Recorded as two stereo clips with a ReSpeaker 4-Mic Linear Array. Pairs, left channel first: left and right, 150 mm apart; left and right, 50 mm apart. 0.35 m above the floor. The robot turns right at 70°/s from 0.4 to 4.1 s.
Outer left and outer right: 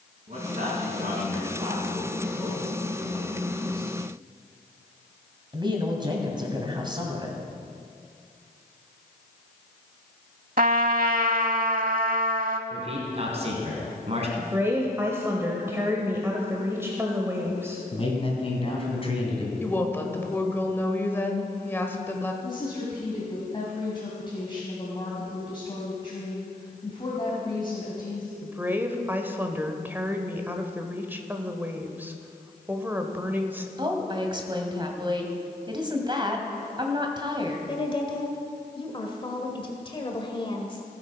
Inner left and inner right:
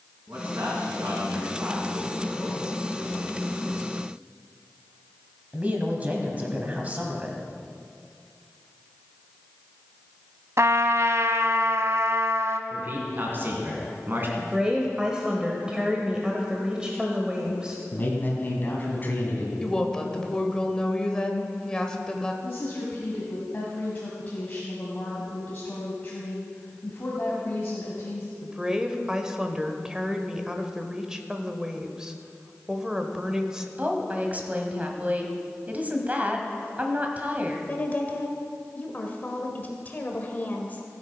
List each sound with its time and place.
0.3 s a man speaking: 120° right, 3.5 m; by 3.9 s 125° left, 3.5 m
5.5 s a woman speaking: 30° right (ahead or behind), 2 m
10.6 s a trumpet: 60° right (ahead or behind), 0.7 m
12.7 s a man speaking: 40° right (ahead or behind), 3 m
14.4 s a woman speaking: 15° right (ahead or behind), 1.2 m
17.9 s a man speaking: 35° left (ahead or behind), 3 m
19.6 s a woman speaking: 15° left (ahead or behind), 1.2 m
22.4 s a woman speaking: 30° left (ahead or behind), 2.5 m
28.4 s a woman speaking: 15° right (ahead or behind), 1.0 m
33.8 s a woman speaking: 30° right (ahead or behind), 1.7 m
37.7 s a woman speaking: 30° left (ahead or behind), 1.7 m